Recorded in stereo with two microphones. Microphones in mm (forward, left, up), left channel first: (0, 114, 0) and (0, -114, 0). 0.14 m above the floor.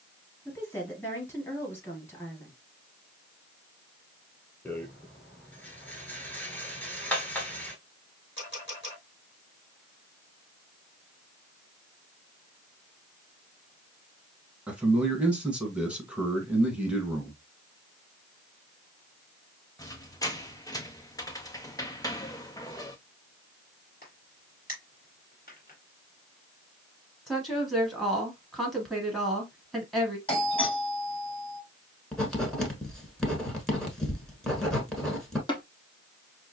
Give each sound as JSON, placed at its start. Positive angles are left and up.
{"t": 0.5, "sound": "a woman speaking", "side_deg": 10, "distance_m": 2.0}
{"t": 4.7, "sound": "a rattle", "side_deg": 5, "distance_m": 1.1}
{"t": 8.4, "sound": "a camera shutter", "side_deg": 55, "distance_m": 2.5}
{"t": 14.7, "sound": "a man speaking", "side_deg": -5, "distance_m": 1.4}
{"t": 19.8, "sound": "a squeak", "side_deg": 15, "distance_m": 0.6}
{"t": 24.0, "sound": "a crack", "side_deg": 40, "distance_m": 2.5}
{"t": 27.3, "sound": "a woman speaking", "side_deg": 0, "distance_m": 1.8}
{"t": 30.3, "sound": "a doorbell", "side_deg": 25, "distance_m": 4.0}
{"t": 32.1, "sound": "writing", "side_deg": 5, "distance_m": 1.3}
{"t": 35.5, "sound": "tapping", "side_deg": 20, "distance_m": 1.2}